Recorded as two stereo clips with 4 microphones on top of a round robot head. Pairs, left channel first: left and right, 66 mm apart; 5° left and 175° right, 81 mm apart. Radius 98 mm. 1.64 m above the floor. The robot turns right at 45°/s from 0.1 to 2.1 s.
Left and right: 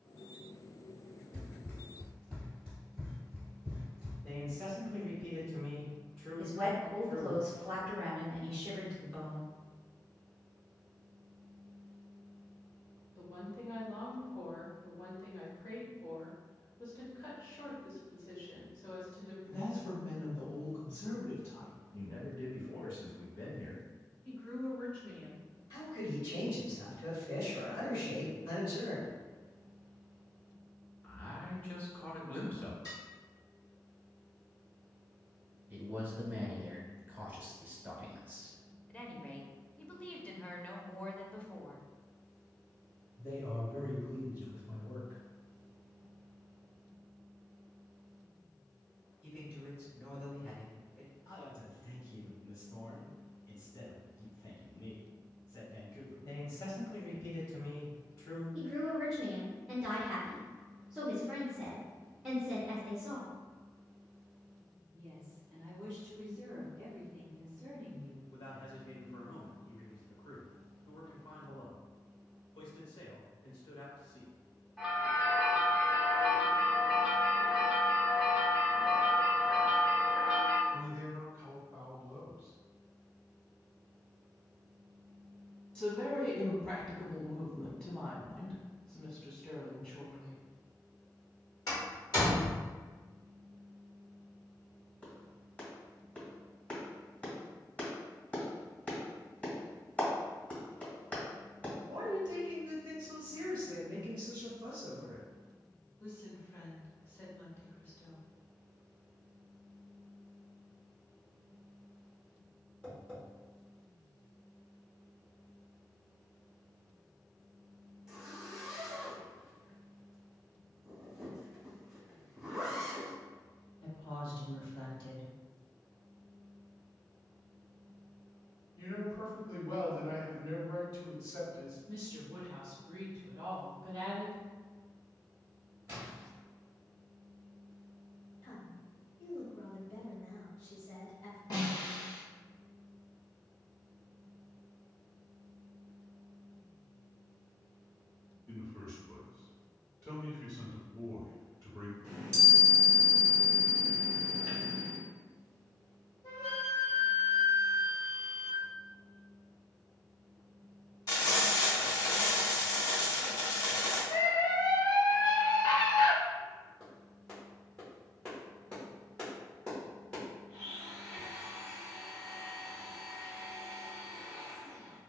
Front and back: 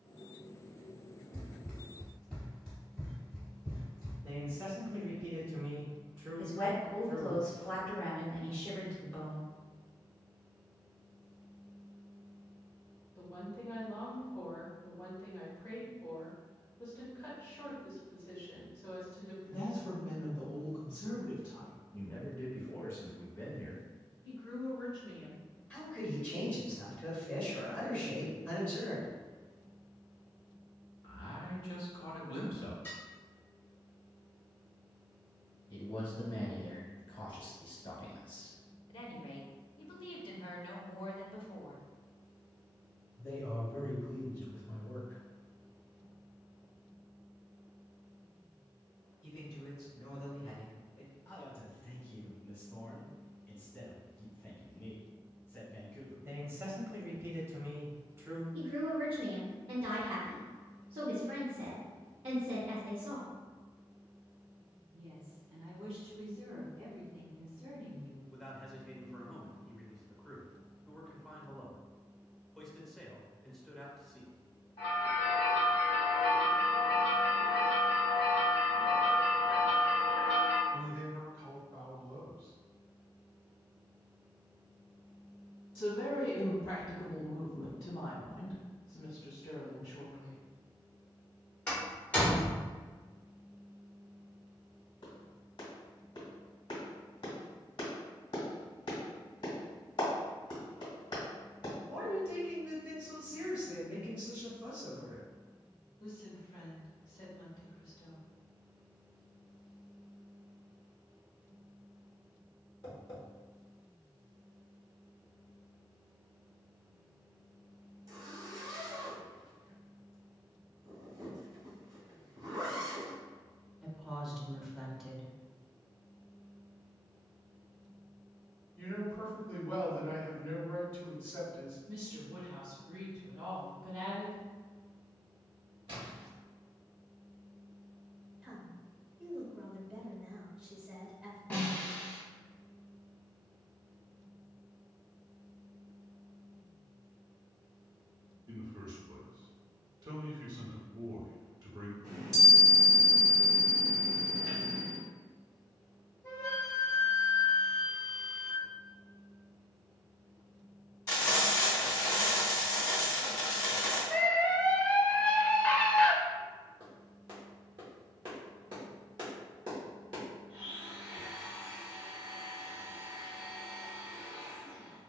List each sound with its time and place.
1.3 s running footsteps: 55° left, 1.8 m; by 4.1 s 85° right, 1.7 m
4.2 s a man speaking: 165° left, 0.7 m
6.4 s a woman speaking: 55° right, 0.6 m
13.2 s a woman speaking: 65° left, 1.1 m
19.4 s a woman speaking: 40° left, 0.9 m
21.9 s a man speaking: 65° left, 0.7 m
24.2 s a woman speaking: 20° left, 1.2 m
25.7 s a man speaking: 75° left, 1.1 m
31.0 s a man speaking: 25° left, 0.9 m
32.8 s dishes clattering: 65° left, 1.9 m
35.7 s a man speaking: 30° right, 0.6 m
38.9 s a woman speaking: 20° left, 0.6 m
43.2 s a man speaking: 60° left, 1.6 m
49.2 s a man speaking: 30° left, 1.5 m
51.2 s a man speaking: 65° left, 1.7 m
56.2 s a man speaking: 125° left, 0.8 m
58.5 s a woman speaking: 165° right, 0.5 m
64.9 s a woman speaking: 130° right, 0.6 m
68.3 s a man speaking: 90° left, 0.7 m
74.8 s a bell: 5° right, 0.7 m
80.7 s a man speaking: 155° right, 0.9 m
85.8 s a woman speaking: 15° left, 1.6 m
91.7 s a door slam: 75° left, 1.1 m
95.0 s a clap: 20° left, 1.6 m
101.9 s a woman speaking: 105° right, 0.9 m
106.0 s a woman speaking: 35° left, 1.1 m
112.8 s tapping: 15° left, 1.1 m
118.1 s a zipper: 175° right, 1.4 m
123.8 s a woman speaking: 100° left, 0.7 m
128.8 s a man speaking: 65° left, 1.4 m
131.9 s a woman speaking: 130° right, 0.7 m
135.9 s a splash: 145° right, 0.8 m
138.4 s a woman speaking: 105° left, 1.0 m
141.5 s a snare drum: 75° left, 1.2 m
148.5 s a man speaking: 150° left, 0.6 m
152.0 s a chime: 80° right, 0.9 m
156.2 s a flute: 60° left, 0.6 m
161.1 s frying: 55° left, 1.6 m
164.1 s a scream: 80° left, 0.5 m
166.8 s a clap: 165° left, 0.7 m
170.5 s a blender: 170° right, 0.8 m